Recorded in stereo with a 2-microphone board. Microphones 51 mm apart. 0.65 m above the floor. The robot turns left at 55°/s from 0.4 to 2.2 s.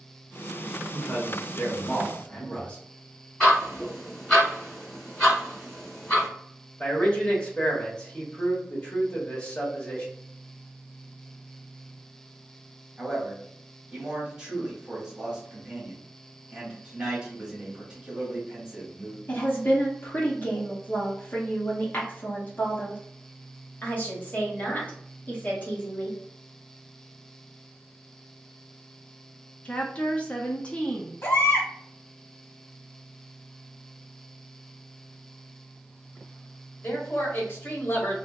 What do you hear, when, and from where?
0.9 s a man speaking: 115° left, 1.1 m; by 2.8 s 45° left, 1.1 m
3.4 s ticking: 10° left (ahead or behind), 1.8 m
6.8 s a man speaking: 20° left (ahead or behind), 1.2 m
13.0 s a man speaking: 10° right (ahead or behind), 1.7 m
19.3 s a woman speaking: 40° left (ahead or behind), 0.8 m
23.8 s a woman speaking: 40° left (ahead or behind), 1.3 m
29.6 s a woman speaking: 25° left (ahead or behind), 0.6 m
31.2 s a baby crying: 50° left (ahead or behind), 1.0 m
36.8 s a man speaking: 45° left (ahead or behind), 1.1 m